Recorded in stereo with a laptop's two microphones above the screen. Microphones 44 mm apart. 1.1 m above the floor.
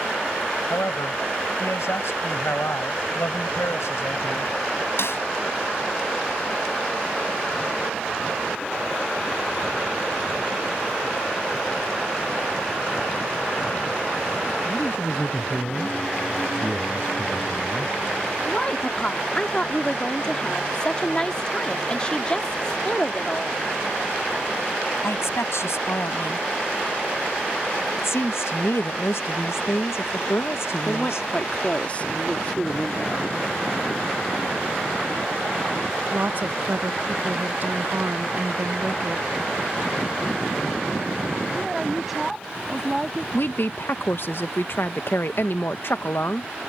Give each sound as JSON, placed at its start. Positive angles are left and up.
{"t": 0.7, "sound": "a man speaking", "side_deg": 80}
{"t": 5.0, "sound": "a snare drum", "side_deg": 70}
{"t": 14.7, "sound": "a man speaking", "side_deg": 60}
{"t": 18.4, "sound": "a woman speaking", "side_deg": 25}
{"t": 25.0, "sound": "a woman speaking", "side_deg": 85}
{"t": 28.0, "sound": "a woman speaking", "side_deg": 75}
{"t": 30.9, "sound": "a woman speaking", "side_deg": 30}
{"t": 36.1, "sound": "a woman speaking", "side_deg": -45}
{"t": 41.6, "sound": "a woman speaking", "side_deg": -5}
{"t": 43.3, "sound": "a woman speaking", "side_deg": 60}